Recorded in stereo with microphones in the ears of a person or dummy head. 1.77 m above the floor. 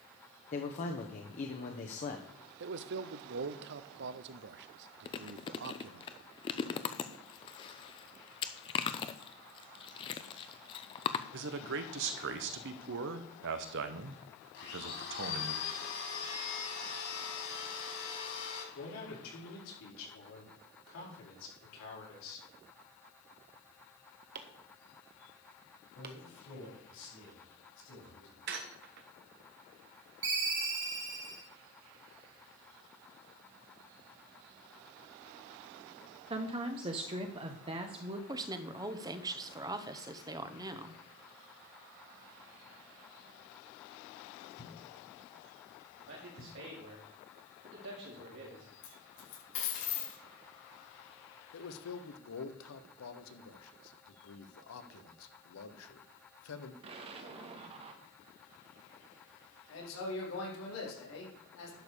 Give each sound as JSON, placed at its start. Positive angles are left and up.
{"t": 0.5, "sound": "a man speaking", "side_deg": 45, "distance_m": 1.2}
{"t": 2.6, "sound": "a man speaking", "side_deg": -65, "distance_m": 0.7}
{"t": 5.0, "sound": "chewing", "side_deg": 30, "distance_m": 0.7}
{"t": 11.3, "sound": "a man speaking", "side_deg": -60, "distance_m": 1.1}
{"t": 14.5, "sound": "a blender", "side_deg": 70, "distance_m": 5.5}
{"t": 18.7, "sound": "a man speaking", "side_deg": 80, "distance_m": 5.0}
{"t": 24.4, "sound": "chopping", "side_deg": -55, "distance_m": 1.2}
{"t": 25.9, "sound": "a man speaking", "side_deg": 70, "distance_m": 7.0}
{"t": 28.5, "sound": "a squeak", "side_deg": -50, "distance_m": 1.0}
{"t": 30.2, "sound": "a ringtone", "side_deg": -15, "distance_m": 1.0}
{"t": 36.3, "sound": "a woman speaking", "side_deg": -25, "distance_m": 0.9}
{"t": 38.3, "sound": "a woman speaking", "side_deg": -20, "distance_m": 1.0}
{"t": 44.6, "sound": "a thud", "side_deg": 75, "distance_m": 5.5}
{"t": 46.0, "sound": "a man speaking", "side_deg": -60, "distance_m": 4.0}
{"t": 48.8, "sound": "a dropped coin", "side_deg": 65, "distance_m": 5.5}
{"t": 51.5, "sound": "a man speaking", "side_deg": 80, "distance_m": 1.2}
{"t": 56.8, "sound": "an explosion", "side_deg": -30, "distance_m": 1.2}
{"t": 59.7, "sound": "a man speaking", "side_deg": 75, "distance_m": 3.5}